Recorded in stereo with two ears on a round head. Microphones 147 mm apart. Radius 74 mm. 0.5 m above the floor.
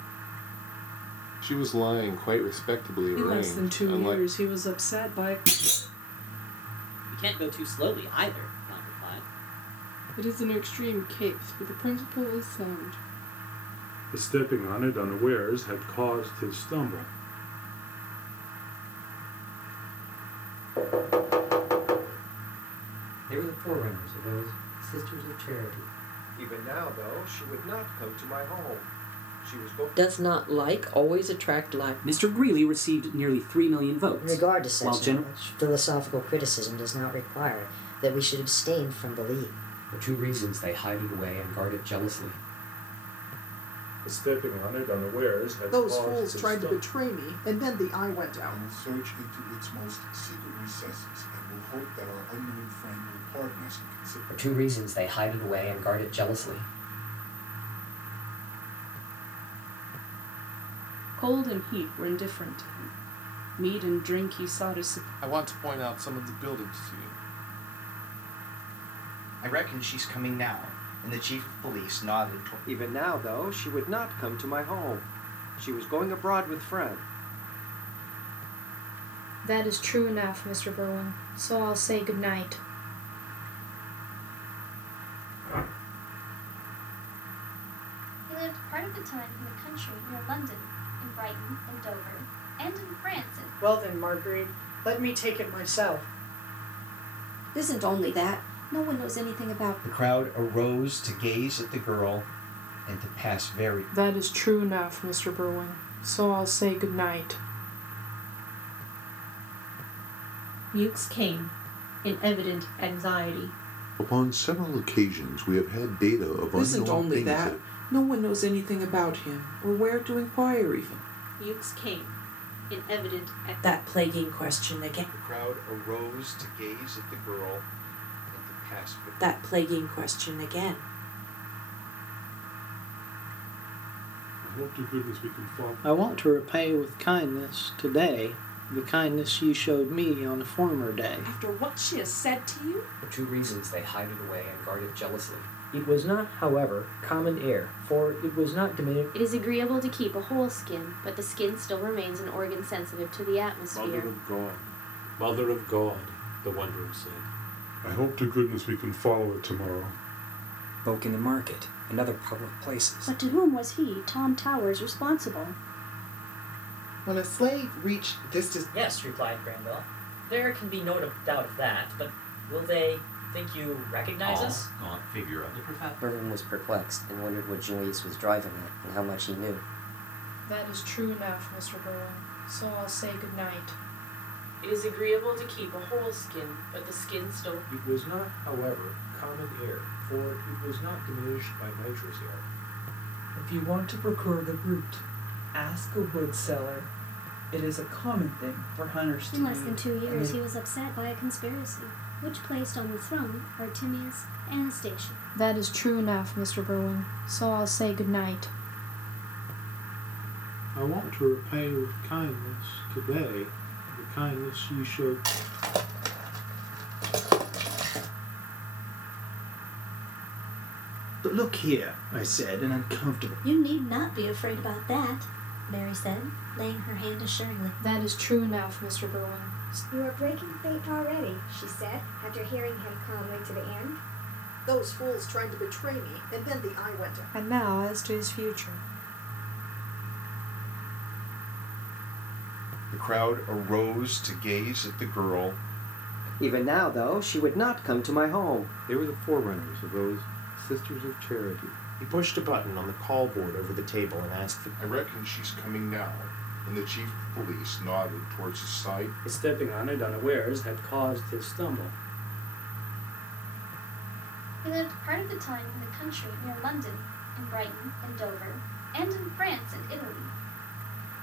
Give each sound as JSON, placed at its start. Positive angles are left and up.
{"t": 1.4, "sound": "a man speaking", "side_deg": 25, "distance_m": 0.8}
{"t": 3.2, "sound": "a woman speaking", "side_deg": 45, "distance_m": 1.3}
{"t": 5.5, "sound": "a clunk", "side_deg": -40, "distance_m": 2.5}
{"t": 7.1, "sound": "a man speaking", "side_deg": 50, "distance_m": 0.9}
{"t": 10.2, "sound": "a woman speaking", "side_deg": 35, "distance_m": 1.0}
{"t": 14.1, "sound": "a man speaking", "side_deg": 5, "distance_m": 1.2}
{"t": 20.8, "sound": "knocking", "side_deg": 20, "distance_m": 0.8}
{"t": 23.3, "sound": "a man speaking", "side_deg": -10, "distance_m": 3.0}
{"t": 26.4, "sound": "a man speaking", "side_deg": -10, "distance_m": 2.0}
{"t": 30.0, "sound": "a woman speaking", "side_deg": -30, "distance_m": 0.8}
{"t": 32.0, "sound": "a man speaking", "side_deg": -15, "distance_m": 0.9}
{"t": 34.2, "sound": "a man speaking", "side_deg": 30, "distance_m": 1.0}
{"t": 39.9, "sound": "a man speaking", "side_deg": -30, "distance_m": 1.4}
{"t": 44.0, "sound": "a man speaking", "side_deg": -20, "distance_m": 2.0}
{"t": 45.7, "sound": "a woman speaking", "side_deg": 20, "distance_m": 0.8}
{"t": 48.5, "sound": "a man speaking", "side_deg": -20, "distance_m": 2.5}
{"t": 54.3, "sound": "a man speaking", "side_deg": 60, "distance_m": 2.5}
{"t": 61.2, "sound": "a woman speaking", "side_deg": -25, "distance_m": 0.9}
{"t": 65.2, "sound": "a man speaking", "side_deg": -5, "distance_m": 0.8}
{"t": 69.4, "sound": "a man speaking", "side_deg": -15, "distance_m": 3.0}
{"t": 72.7, "sound": "a man speaking", "side_deg": 5, "distance_m": 0.8}
{"t": 79.4, "sound": "a woman speaking", "side_deg": -50, "distance_m": 1.8}
{"t": 85.5, "sound": "a whoosh", "side_deg": 60, "distance_m": 2.0}
{"t": 88.3, "sound": "a woman speaking", "side_deg": -5, "distance_m": 3.0}
{"t": 93.6, "sound": "a man speaking", "side_deg": 10, "distance_m": 2.5}
{"t": 97.5, "sound": "a woman speaking", "side_deg": 20, "distance_m": 1.1}
{"t": 99.8, "sound": "a man speaking", "side_deg": 35, "distance_m": 1.8}
{"t": 103.9, "sound": "a woman speaking", "side_deg": -15, "distance_m": 0.9}
{"t": 110.7, "sound": "a woman speaking", "side_deg": 15, "distance_m": 1.3}
{"t": 114.0, "sound": "a man speaking", "side_deg": 15, "distance_m": 0.7}
{"t": 116.6, "sound": "a woman speaking", "side_deg": -10, "distance_m": 0.9}
{"t": 121.4, "sound": "a woman speaking", "side_deg": 35, "distance_m": 1.4}
{"t": 123.6, "sound": "a woman speaking", "side_deg": 15, "distance_m": 2.0}
{"t": 125.1, "sound": "a man speaking", "side_deg": -5, "distance_m": 1.8}
{"t": 129.2, "sound": "a woman speaking", "side_deg": -20, "distance_m": 1.1}
{"t": 134.4, "sound": "a man speaking", "side_deg": -30, "distance_m": 1.5}
{"t": 135.8, "sound": "a man speaking", "side_deg": 0, "distance_m": 0.7}
{"t": 141.2, "sound": "a woman speaking", "side_deg": 55, "distance_m": 1.1}
{"t": 143.0, "sound": "a man speaking", "side_deg": -15, "distance_m": 3.0}
{"t": 145.7, "sound": "a man speaking", "side_deg": 10, "distance_m": 0.9}
{"t": 149.1, "sound": "a woman speaking", "side_deg": -5, "distance_m": 1.1}
{"t": 153.7, "sound": "a man speaking", "side_deg": 15, "distance_m": 0.8}
{"t": 155.2, "sound": "a man speaking", "side_deg": -5, "distance_m": 1.8}
{"t": 157.8, "sound": "a man speaking", "side_deg": -20, "distance_m": 1.2}
{"t": 160.8, "sound": "a man speaking", "side_deg": -30, "distance_m": 0.8}
{"t": 163.1, "sound": "a woman speaking", "side_deg": 20, "distance_m": 0.8}
{"t": 167.1, "sound": "a woman speaking", "side_deg": 30, "distance_m": 1.7}
{"t": 168.7, "sound": "a man speaking", "side_deg": -25, "distance_m": 3.0}
{"t": 174.1, "sound": "a man speaking", "side_deg": -5, "distance_m": 3.0}
{"t": 176.0, "sound": "a man speaking", "side_deg": -20, "distance_m": 0.7}
{"t": 180.4, "sound": "a woman speaking", "side_deg": 55, "distance_m": 2.0}
{"t": 184.6, "sound": "a woman speaking", "side_deg": -5, "distance_m": 3.0}
{"t": 187.7, "sound": "a man speaking", "side_deg": 60, "distance_m": 2.5}
{"t": 193.3, "sound": "a woman speaking", "side_deg": -5, "distance_m": 2.5}
{"t": 199.3, "sound": "a woman speaking", "side_deg": 30, "distance_m": 1.2}
{"t": 205.3, "sound": "a woman speaking", "side_deg": 20, "distance_m": 0.7}
{"t": 210.8, "sound": "a man speaking", "side_deg": 15, "distance_m": 1.4}
{"t": 215.2, "sound": "a rattle", "side_deg": -25, "distance_m": 0.6}
{"t": 221.2, "sound": "a man speaking", "side_deg": -5, "distance_m": 1.2}
{"t": 223.4, "sound": "a woman speaking", "side_deg": 25, "distance_m": 1.9}
{"t": 227.8, "sound": "a woman speaking", "side_deg": -25, "distance_m": 1.5}
{"t": 229.9, "sound": "a woman speaking", "side_deg": -40, "distance_m": 1.1}
{"t": 234.7, "sound": "a woman speaking", "side_deg": 50, "distance_m": 1.7}
{"t": 237.3, "sound": "a woman speaking", "side_deg": -15, "distance_m": 0.7}
{"t": 242.9, "sound": "a man speaking", "side_deg": 10, "distance_m": 1.0}
{"t": 246.4, "sound": "a man speaking", "side_deg": 20, "distance_m": 0.8}
{"t": 248.9, "sound": "a man speaking", "side_deg": 10, "distance_m": 0.7}
{"t": 252.0, "sound": "a man speaking", "side_deg": -20, "distance_m": 1.0}
{"t": 254.8, "sound": "a man speaking", "side_deg": 0, "distance_m": 2.5}
{"t": 259.2, "sound": "a man speaking", "side_deg": 0, "distance_m": 1.3}
{"t": 264.6, "sound": "a woman speaking", "side_deg": -5, "distance_m": 3.0}